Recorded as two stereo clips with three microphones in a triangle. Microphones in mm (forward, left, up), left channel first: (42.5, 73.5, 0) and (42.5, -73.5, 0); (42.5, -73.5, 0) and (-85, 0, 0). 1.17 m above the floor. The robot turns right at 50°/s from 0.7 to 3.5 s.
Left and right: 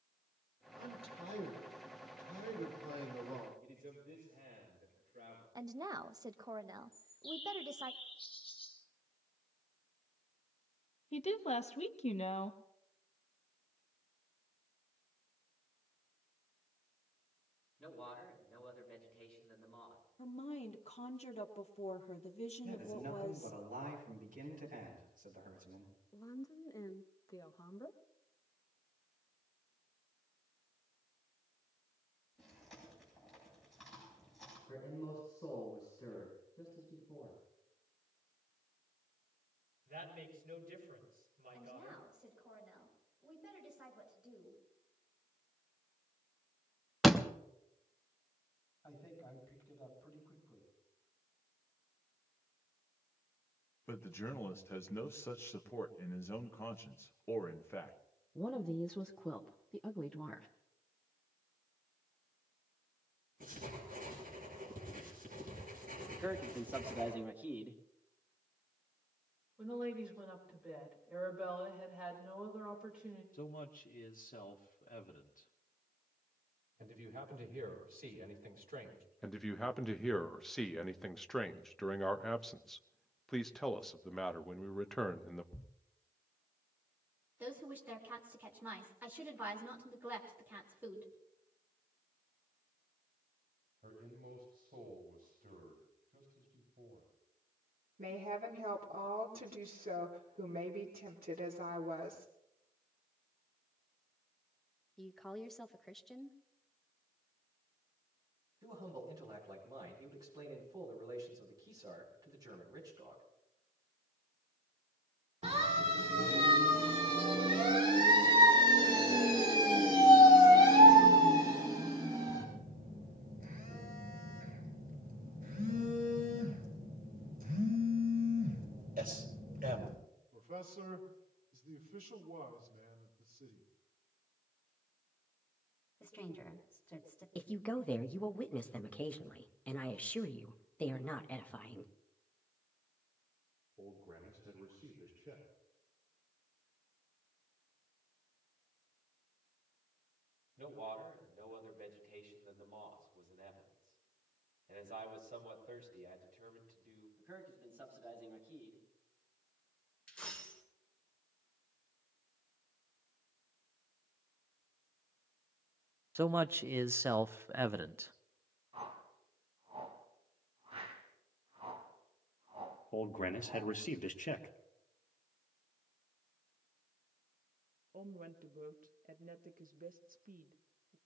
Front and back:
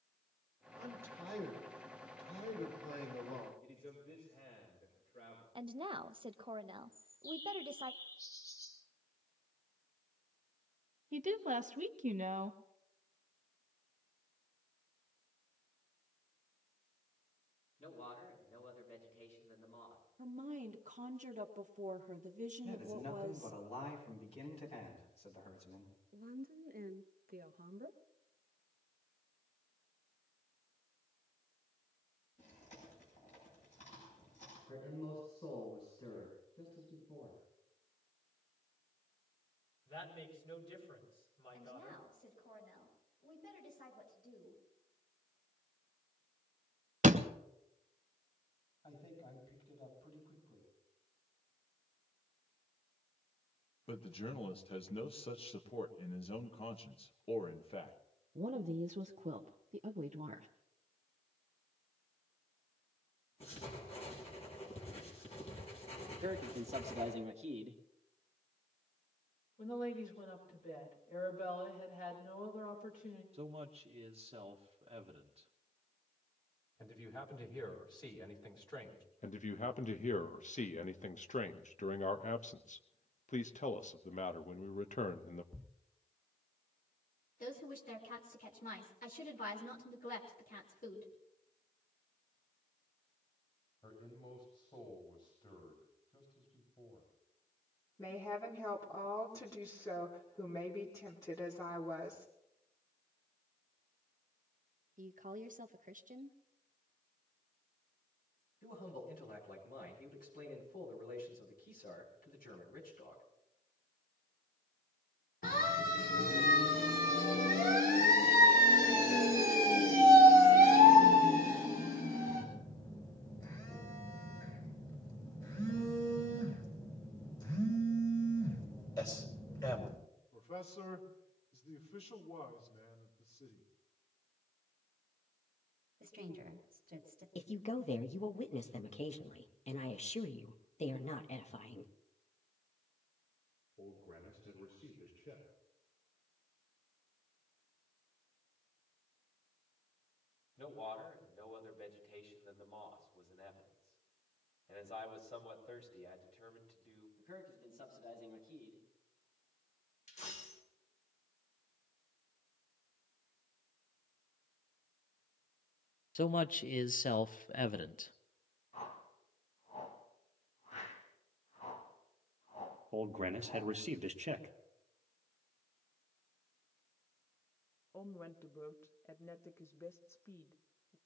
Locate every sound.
0.8 s a man speaking: 150° right, 6 m; by 3.5 s 15° right, 6 m
3.6 s a man speaking: 75° right, 6 m
5.5 s a woman speaking: 155° right, 0.8 m
6.9 s a bird: 35° left, 1.1 m
11.1 s a woman speaking: 125° left, 0.9 m
17.8 s a man speaking: 5° left, 9.5 m
20.2 s a woman speaking: 125° left, 1.2 m
22.6 s a man speaking: 75° right, 7 m
26.1 s a woman speaking: 155° left, 1.0 m
32.4 s chewing: straight ahead, 9.5 m
34.7 s a man speaking: 20° left, 9 m
39.9 s a woman speaking: 85° right, 6.5 m
41.5 s a woman speaking: 5° right, 8 m
47.0 s a door slam: straight behind, 0.9 m
48.8 s a man speaking: 15° left, 10 m
53.9 s a man speaking: 15° left, 1.2 m
58.4 s a woman speaking: 175° left, 0.8 m
63.4 s writing: 75° right, 8.5 m
66.1 s a man speaking: 170° right, 2 m
69.6 s a woman speaking: 10° right, 4.5 m
73.3 s a man speaking: 105° left, 1.1 m
76.8 s a man speaking: 90° right, 4.5 m
79.2 s a man speaking: straight ahead, 0.8 m
85.5 s a thud: 55° left, 0.5 m
87.4 s a woman speaking: 15° right, 4.5 m
93.8 s a man speaking: 85° right, 7.5 m
98.0 s a woman speaking: 95° right, 2.5 m
105.0 s a woman speaking: 175° left, 1.2 m
108.6 s a man speaking: 25° right, 8.5 m
115.4 s a siren: 50° right, 3 m; by 122.4 s 25° right, 6 m
122.3 s a phone buzzing: 90° right, 5.5 m
129.0 s a man speaking: 95° right, 4.5 m
130.3 s a man speaking: 75° right, 3.5 m
136.0 s a woman speaking: 165° left, 2.5 m
137.3 s a woman speaking: 10° left, 1.0 m
143.8 s a man speaking: 25° right, 5 m
150.6 s a man speaking: 75° right, 5.5 m
157.2 s a man speaking: 15° right, 7 m
160.1 s a dropped coin: 5° left, 2.5 m
166.2 s a man speaking: 15° right, 0.5 m
168.7 s a whoosh: 50° right, 1.6 m
172.9 s a man speaking: 115° left, 1.1 m
177.9 s a woman speaking: 105° right, 1.1 m